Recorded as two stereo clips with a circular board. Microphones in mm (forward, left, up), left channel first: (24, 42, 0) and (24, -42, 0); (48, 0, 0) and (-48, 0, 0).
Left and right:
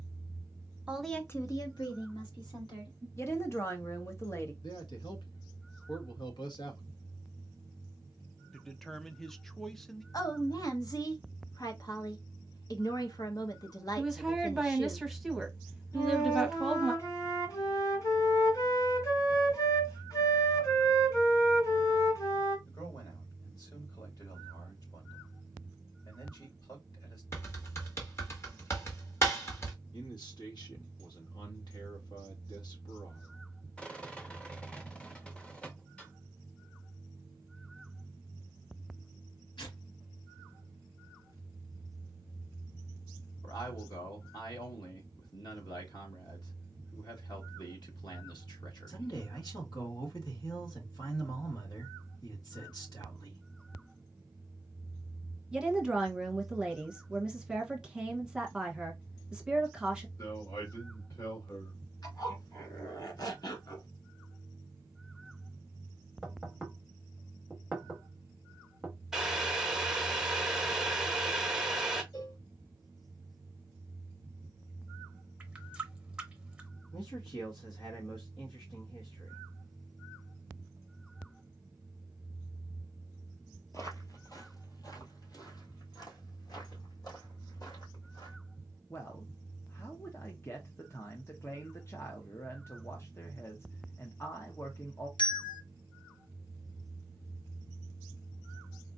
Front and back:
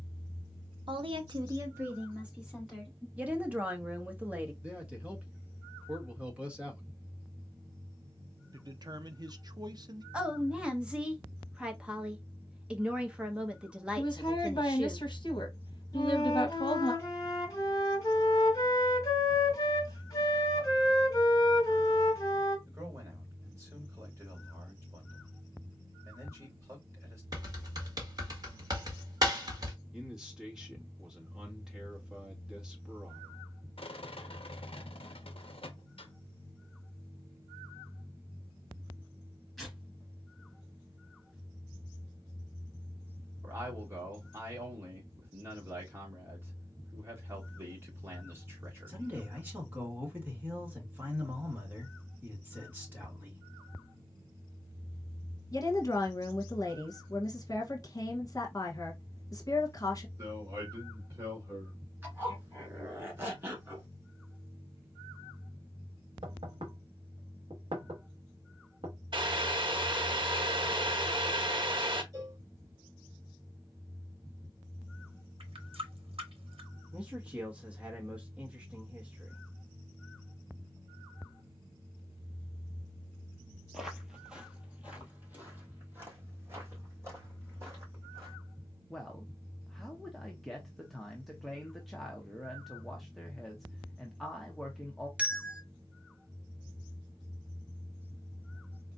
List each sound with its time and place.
0.9 s a woman speaking: 165° right, 0.8 m; by 3.1 s 95° left, 3 m
3.2 s a woman speaking: 115° left, 0.8 m
4.6 s a man speaking: 105° left, 1.1 m
8.5 s a man speaking: 175° left, 0.5 m
10.1 s a woman speaking: 105° left, 0.7 m
14.0 s a woman speaking: 5° right, 0.9 m
15.9 s a flute: 50° left, 1.5 m
22.7 s a man speaking: 125° left, 2.5 m
27.3 s typing on a keyboard: 140° left, 1.3 m
29.9 s a man speaking: 95° left, 1.8 m
33.8 s a rattle: 10° left, 0.7 m
39.6 s tearing paper: 90° left, 2.5 m
43.4 s a man speaking: 115° left, 2.0 m
48.9 s a man speaking: 110° left, 1.9 m
55.5 s a woman speaking: 15° right, 1.1 m
60.2 s a man speaking: 125° left, 1.8 m
62.0 s a zipper: 115° left, 1.8 m
66.2 s knocking: straight behind, 0.9 m
69.1 s boiling: 175° right, 0.9 m
72.1 s a cowbell: 130° left, 2 m
75.4 s a running tap: 170° right, 0.8 m
76.9 s a man speaking: 105° left, 1.1 m
83.7 s footsteps: 95° left, 1.2 m; by 88.3 s 120° left, 3 m
88.9 s a man speaking: 85° left, 0.8 m
95.2 s a bell: 105° left, 0.8 m